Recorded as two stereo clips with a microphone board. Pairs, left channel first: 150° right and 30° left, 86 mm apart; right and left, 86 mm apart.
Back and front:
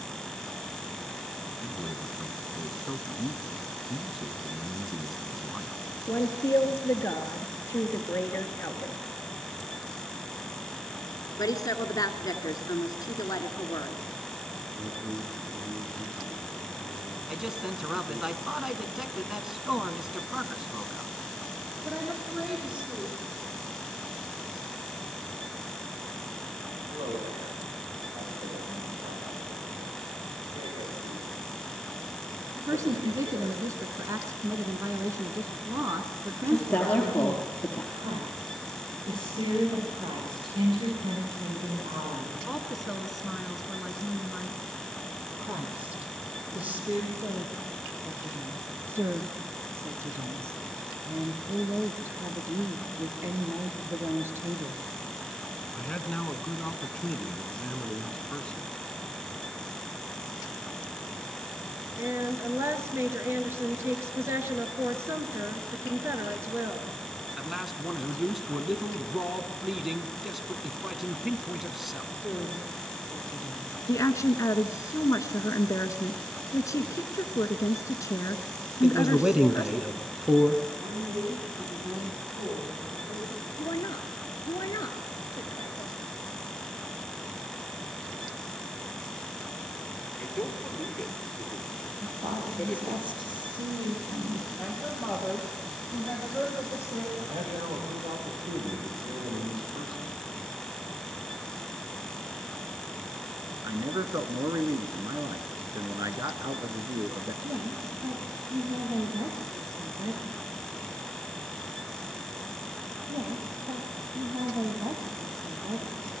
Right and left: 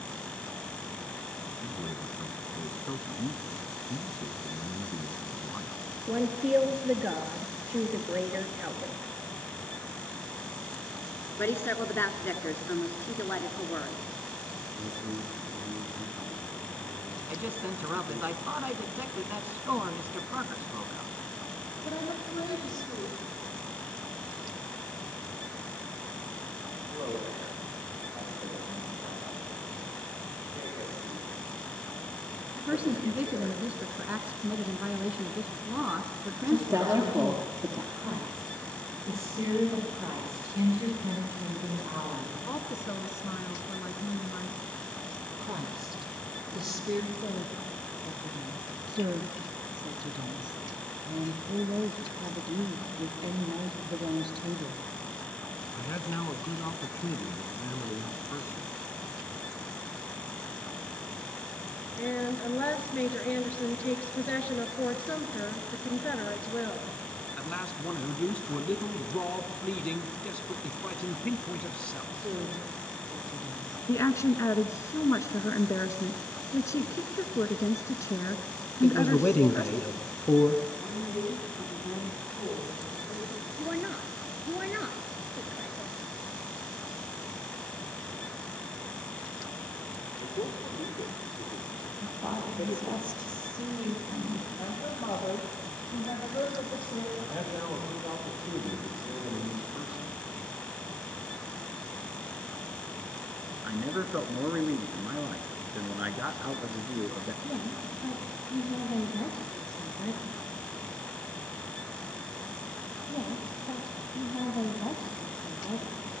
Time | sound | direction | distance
1.6 | a man speaking | 60° right | 1.1 m
6.1 | a woman speaking | 155° left | 2.5 m
11.4 | a woman speaking | 145° right | 1.8 m
14.8 | a man speaking | 85° left | 6 m
17.3 | a man speaking | 100° left | 1.4 m
21.8 | a woman speaking | 50° right | 7 m
26.9 | a man speaking | 35° left | 8 m
32.7 | a woman speaking | 25° left | 1.5 m
36.4 | a woman speaking | 140° left | 4 m
38.0 | a woman speaking | 30° left | 10 m
42.5 | a woman speaking | 60° right | 1.9 m
45.4 | a woman speaking | 100° left | 5.5 m
47.1 | a woman speaking | 30° right | 5 m
48.9 | a woman speaking | 85° left | 2 m
55.7 | a man speaking | 85° right | 1.2 m
62.0 | a woman speaking | 25° right | 2.5 m
67.4 | a man speaking | 55° right | 1.1 m
72.1 | a woman speaking | 135° left | 5 m
73.9 | a woman speaking | 125° right | 1.4 m
78.8 | a man speaking | 45° right | 1.6 m
80.8 | a woman speaking | 10° right | 9.5 m
83.6 | a woman speaking | 175° left | 2.0 m
90.2 | a man speaking | 75° right | 3 m
92.0 | a woman speaking | 25° left | 4.5 m
94.6 | a woman speaking | 40° right | 5.5 m
97.2 | a man speaking | 10° left | 6 m
103.6 | a man speaking | 30° left | 1.5 m
107.4 | a woman speaking | 15° right | 2.5 m
113.1 | a woman speaking | 15° right | 3.5 m